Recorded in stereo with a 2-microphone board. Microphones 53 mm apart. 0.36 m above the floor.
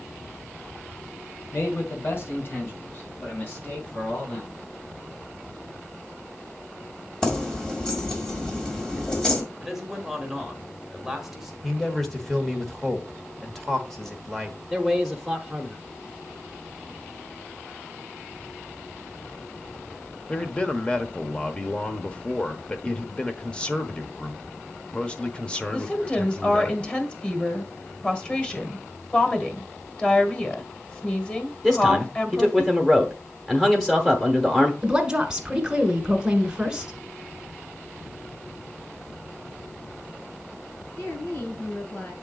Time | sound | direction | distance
1.5 | a man speaking | 50° left (ahead or behind) | 2.5 m
7.2 | keys jangling | 15° left (ahead or behind) | 1.6 m
9.6 | a man speaking | 5° right (ahead or behind) | 1.5 m
11.6 | a man speaking | 5° left (ahead or behind) | 1.2 m
14.7 | a man speaking | centre (ahead or behind) | 0.9 m
20.3 | a man speaking | 20° left (ahead or behind) | 0.8 m
25.7 | a woman speaking | 25° left (ahead or behind) | 1.8 m
31.6 | a man speaking | 10° left (ahead or behind) | 1.0 m
34.8 | a woman speaking | 15° right (ahead or behind) | 1.4 m
41.0 | a woman speaking | 40° left (ahead or behind) | 5.5 m